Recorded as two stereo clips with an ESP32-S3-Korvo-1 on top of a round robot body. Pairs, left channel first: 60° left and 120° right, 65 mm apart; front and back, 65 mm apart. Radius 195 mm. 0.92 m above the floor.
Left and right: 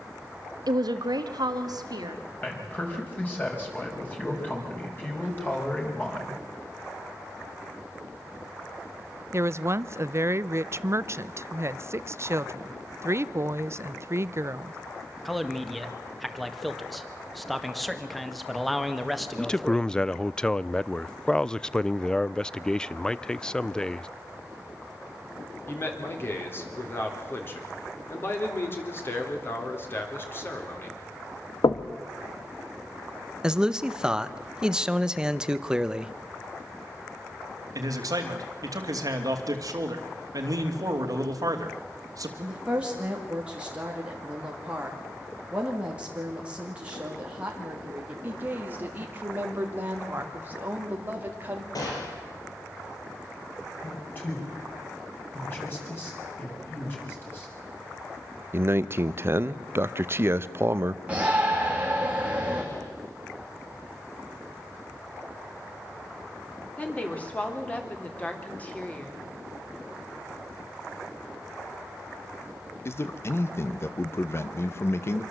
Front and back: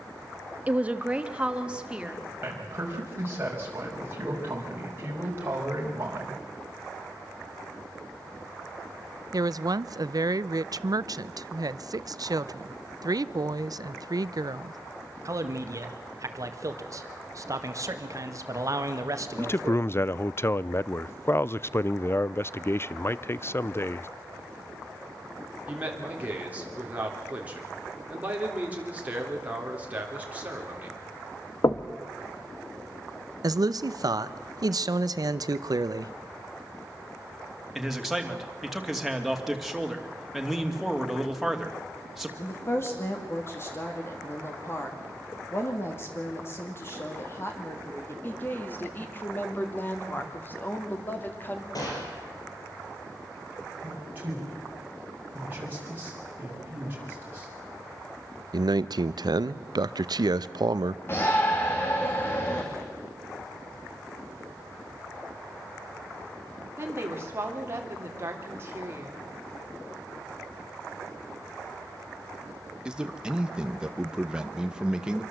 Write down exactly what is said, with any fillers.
It was a great hollow sphere. I am perfectly satisfied with your company if you will tolerate mine. There was once a very rich merchant who had six children, three boys and three girls. Colored media act like filters, stopping certain kinds but allowing the rest to go through. We took rooms at a hotel in Medworth. Wells explaining that our investigation might take some days. He met my gaze without flinching, and lighted me to the stair with our established ceremony. As Lucy thought, he'd shown his hand too clearly. In his excitement, he took his hand off Dick's shoulder and leaned forward a little farther. So the first networks were started at Menlo Park. One of my experiments seemed to show that hot mercury could be gazed at each remembered landmark of his own beloved country. To injustice and injustice. In nineteen ten, Doctor T S Palmer Then they were swallowed up in the dark interior. Is there anything that would prevent me from making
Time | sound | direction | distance
0.7 | a woman speaking | 110° right | 1.3 m
2.4 | a man speaking | 125° left | 5.5 m
9.3 | a woman speaking | 165° right | 0.7 m
15.2 | a man speaking | 150° left | 2 m
19.4 | a man speaking | 10° right | 0.6 m
25.7 | a man speaking | 115° left | 4 m
31.6 | knocking | 40° left | 0.9 m
33.4 | a man speaking | 160° left | 0.8 m
37.8 | a man speaking | 90° right | 2.5 m
42.4 | a woman speaking | 50° right | 2.5 m
48.2 | a woman speaking | 60° right | 2.5 m
51.8 | a gunshot | 30° left | 4.5 m
53.8 | a man speaking | 115° left | 7 m
58.5 | a man speaking | 175° right | 0.8 m
61.1 | a shout | 55° right | 2.5 m
66.8 | a woman speaking | 125° left | 3.5 m
72.8 | a man speaking | 105° left | 1.7 m